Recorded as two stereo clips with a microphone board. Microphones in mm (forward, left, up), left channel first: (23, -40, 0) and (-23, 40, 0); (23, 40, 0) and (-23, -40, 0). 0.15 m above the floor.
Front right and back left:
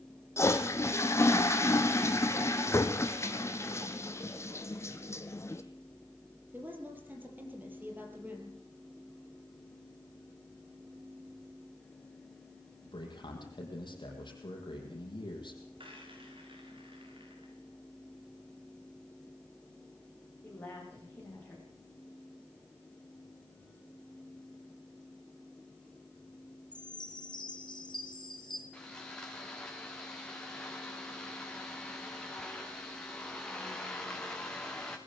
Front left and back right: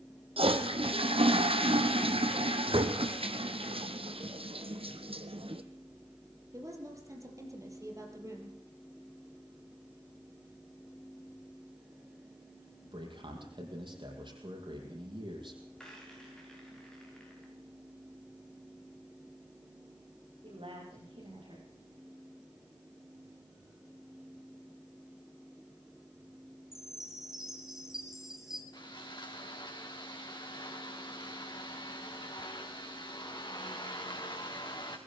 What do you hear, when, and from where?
0.4 s a toilet flushing: 120° right, 1.4 m
6.5 s a woman speaking: 170° right, 5 m
12.8 s a man speaking: 95° right, 6 m
15.8 s a rattle: 145° left, 7 m
20.4 s a woman speaking: 130° right, 8.5 m
26.7 s a chime: 35° right, 2.5 m
28.7 s sawing: 20° left, 3 m